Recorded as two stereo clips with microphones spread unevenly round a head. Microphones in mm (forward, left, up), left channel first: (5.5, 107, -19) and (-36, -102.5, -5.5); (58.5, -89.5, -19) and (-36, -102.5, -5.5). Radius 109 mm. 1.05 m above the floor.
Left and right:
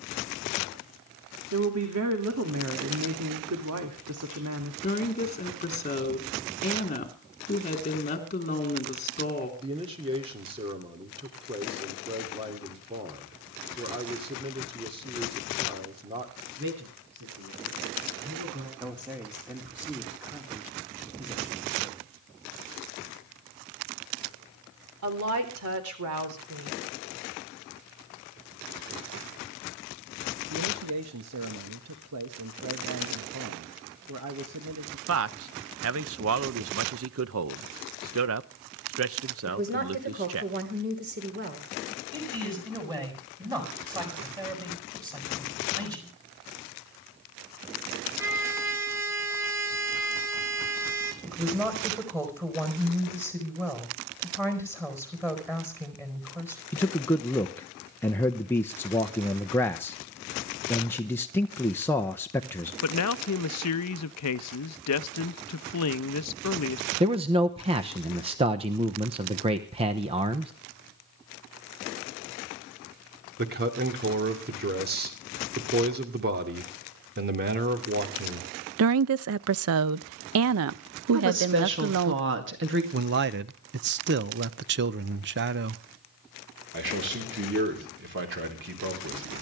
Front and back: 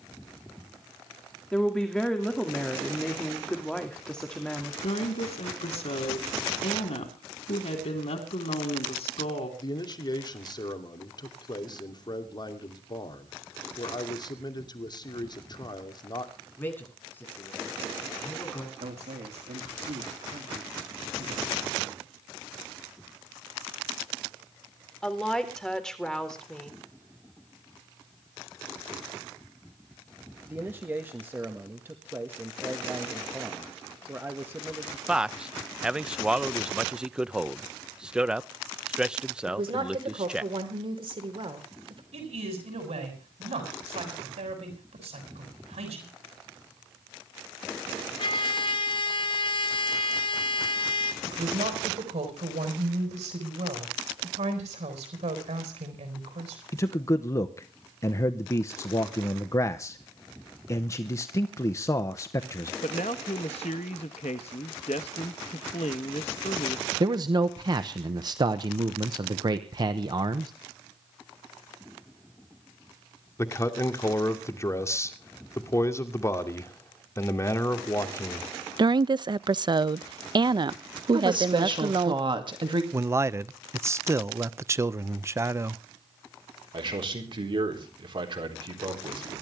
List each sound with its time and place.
1.5 s a woman speaking: 75° right, 2.5 m
4.8 s a woman speaking: 20° left, 3.5 m
9.6 s a man speaking: 35° right, 2.5 m
16.6 s a man speaking: 60° right, 9 m
18.8 s a man speaking: 175° left, 2 m
25.0 s a woman speaking: 75° right, 3.5 m
30.5 s a man speaking: 100° right, 1.6 m
35.1 s a man speaking: 85° right, 0.7 m
39.4 s a woman speaking: 145° right, 4 m
42.1 s a man speaking: 175° right, 7 m
48.2 s a trumpet: 20° right, 1.6 m
51.2 s a woman speaking: straight behind, 4 m
56.7 s a man speaking: 10° left, 0.7 m
62.8 s a man speaking: 60° left, 0.7 m
67.0 s a man speaking: 155° right, 0.9 m
73.4 s a man speaking: 55° right, 2 m
78.8 s a woman speaking: 125° right, 0.5 m
81.1 s a woman speaking: 135° right, 2 m
82.9 s a man speaking: 110° right, 0.6 m
86.7 s a man speaking: 140° right, 4 m